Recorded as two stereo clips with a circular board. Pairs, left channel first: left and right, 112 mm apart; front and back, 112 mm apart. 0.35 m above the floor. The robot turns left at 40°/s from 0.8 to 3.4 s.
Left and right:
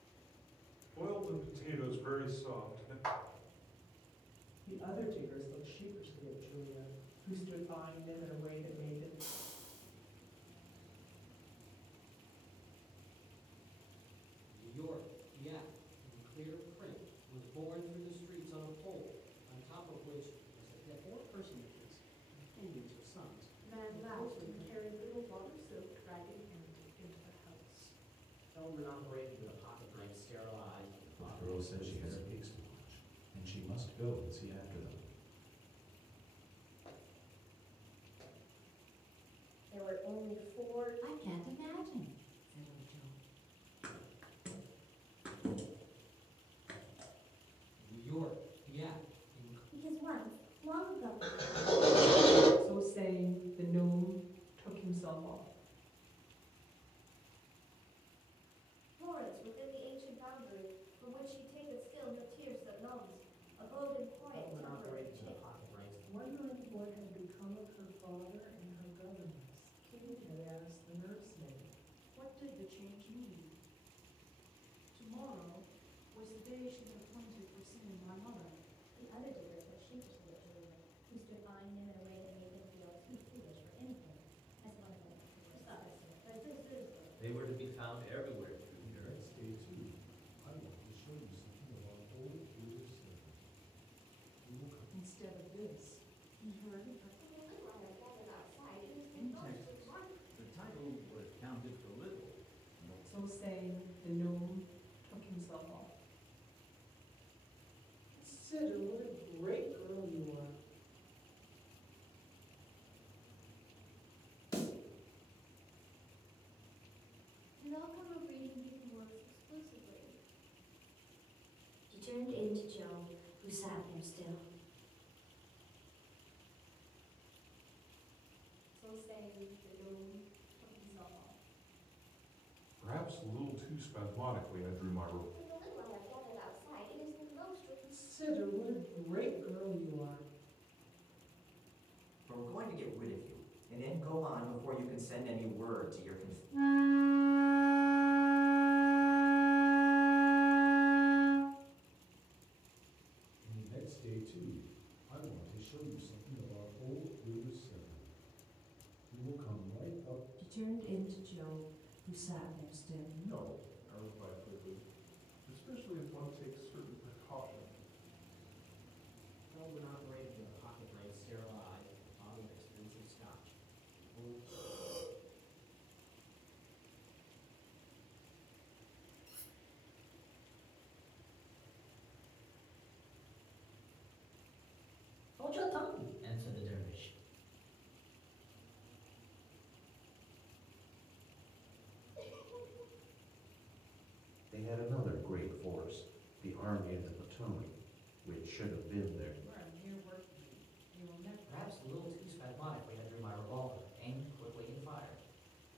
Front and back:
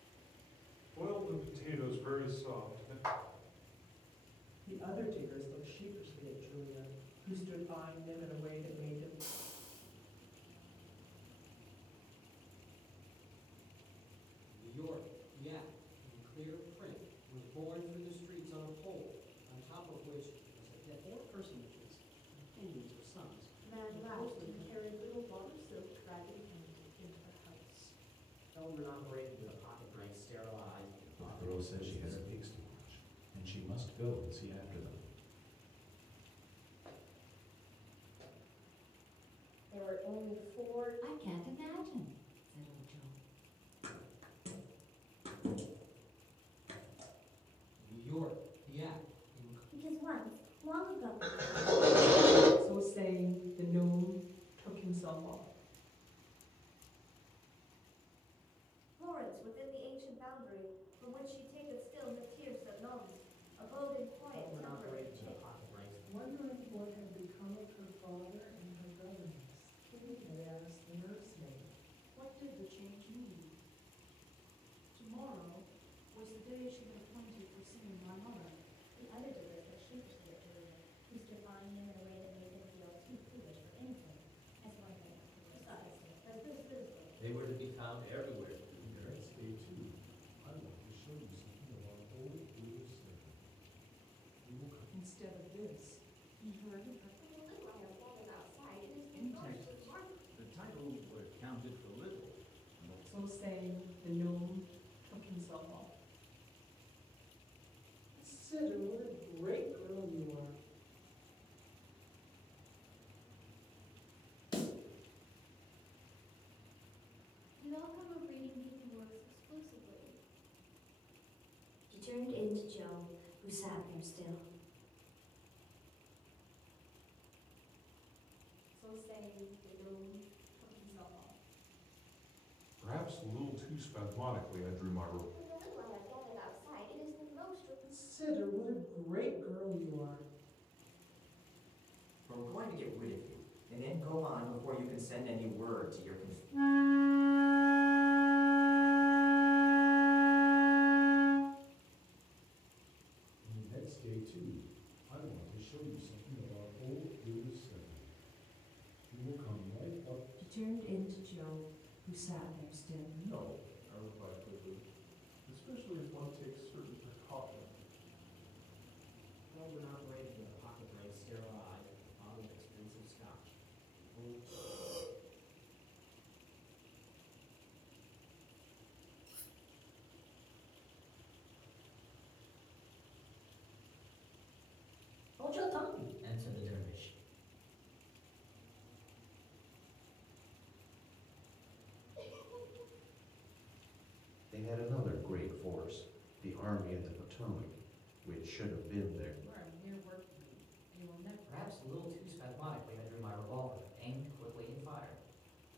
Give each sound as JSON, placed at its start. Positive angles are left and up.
{"t": 0.9, "sound": "a man speaking", "azimuth_deg": 75, "distance_m": 1.4}
{"t": 3.0, "sound": "a clap", "azimuth_deg": 170, "distance_m": 1.1}
{"t": 4.7, "sound": "a woman speaking", "azimuth_deg": 125, "distance_m": 1.7}
{"t": 9.2, "sound": "frying", "azimuth_deg": 175, "distance_m": 1.7}
{"t": 14.5, "sound": "a man speaking", "azimuth_deg": -30, "distance_m": 1.6}
{"t": 21.0, "sound": "a man speaking", "azimuth_deg": 80, "distance_m": 0.9}
{"t": 23.6, "sound": "a woman speaking", "azimuth_deg": -10, "distance_m": 1.0}
{"t": 28.5, "sound": "a man speaking", "azimuth_deg": -5, "distance_m": 1.2}
{"t": 31.2, "sound": "a man speaking", "azimuth_deg": -155, "distance_m": 1.3}
{"t": 36.9, "sound": "footsteps", "azimuth_deg": 105, "distance_m": 0.8}
{"t": 39.7, "sound": "a woman speaking", "azimuth_deg": 10, "distance_m": 1.5}
{"t": 41.0, "sound": "a woman speaking", "azimuth_deg": 65, "distance_m": 0.9}
{"t": 43.8, "sound": "a thud", "azimuth_deg": -170, "distance_m": 0.6}
{"t": 47.8, "sound": "a man speaking", "azimuth_deg": 25, "distance_m": 1.9}
{"t": 49.7, "sound": "a woman speaking", "azimuth_deg": -110, "distance_m": 1.1}
{"t": 51.2, "sound": "a drill", "azimuth_deg": 110, "distance_m": 0.5}
{"t": 52.6, "sound": "a woman speaking", "azimuth_deg": -150, "distance_m": 0.9}
{"t": 59.0, "sound": "a woman speaking", "azimuth_deg": -115, "distance_m": 1.1}
{"t": 64.3, "sound": "a man speaking", "azimuth_deg": 75, "distance_m": 1.2}
{"t": 66.1, "sound": "a woman speaking", "azimuth_deg": 20, "distance_m": 1.5}
{"t": 72.2, "sound": "a woman speaking", "azimuth_deg": 170, "distance_m": 0.8}
{"t": 79.0, "sound": "a woman speaking", "azimuth_deg": 90, "distance_m": 1.0}
{"t": 85.5, "sound": "a woman speaking", "azimuth_deg": 45, "distance_m": 1.1}
{"t": 87.2, "sound": "a man speaking", "azimuth_deg": 175, "distance_m": 1.1}
{"t": 88.8, "sound": "a man speaking", "azimuth_deg": 130, "distance_m": 1.8}
{"t": 94.9, "sound": "a woman speaking", "azimuth_deg": 90, "distance_m": 0.8}
{"t": 97.2, "sound": "a woman speaking", "azimuth_deg": 45, "distance_m": 1.4}
{"t": 99.1, "sound": "a man speaking", "azimuth_deg": 120, "distance_m": 0.9}
{"t": 103.0, "sound": "a woman speaking", "azimuth_deg": 140, "distance_m": 1.0}
{"t": 108.2, "sound": "a woman speaking", "azimuth_deg": 30, "distance_m": 1.5}
{"t": 114.5, "sound": "a snare drum", "azimuth_deg": 40, "distance_m": 1.3}
{"t": 117.6, "sound": "a woman speaking", "azimuth_deg": 30, "distance_m": 1.4}
{"t": 121.9, "sound": "a woman speaking", "azimuth_deg": -35, "distance_m": 1.4}
{"t": 128.8, "sound": "a woman speaking", "azimuth_deg": -130, "distance_m": 1.5}
{"t": 132.8, "sound": "a man speaking", "azimuth_deg": -110, "distance_m": 0.9}
{"t": 135.3, "sound": "a woman speaking", "azimuth_deg": 125, "distance_m": 1.6}
{"t": 137.8, "sound": "a woman speaking", "azimuth_deg": 125, "distance_m": 1.7}
{"t": 142.3, "sound": "a man speaking", "azimuth_deg": -165, "distance_m": 1.8}
{"t": 146.5, "sound": "a flute", "azimuth_deg": 50, "distance_m": 0.7}
{"t": 153.4, "sound": "a man speaking", "azimuth_deg": 30, "distance_m": 1.5}
{"t": 160.4, "sound": "a woman speaking", "azimuth_deg": -45, "distance_m": 1.6}
{"t": 163.1, "sound": "a man speaking", "azimuth_deg": 165, "distance_m": 1.3}
{"t": 169.5, "sound": "a man speaking", "azimuth_deg": -20, "distance_m": 1.5}
{"t": 174.4, "sound": "breathing", "azimuth_deg": 170, "distance_m": 0.6}
{"t": 179.3, "sound": "cutlery clinking", "azimuth_deg": 40, "distance_m": 0.9}
{"t": 185.4, "sound": "a man speaking", "azimuth_deg": 155, "distance_m": 0.9}
{"t": 192.2, "sound": "a giggle", "azimuth_deg": 20, "distance_m": 0.9}
{"t": 194.5, "sound": "a man speaking", "azimuth_deg": -105, "distance_m": 0.9}
{"t": 199.4, "sound": "a woman speaking", "azimuth_deg": 0, "distance_m": 1.0}
{"t": 201.5, "sound": "a man speaking", "azimuth_deg": 125, "distance_m": 1.3}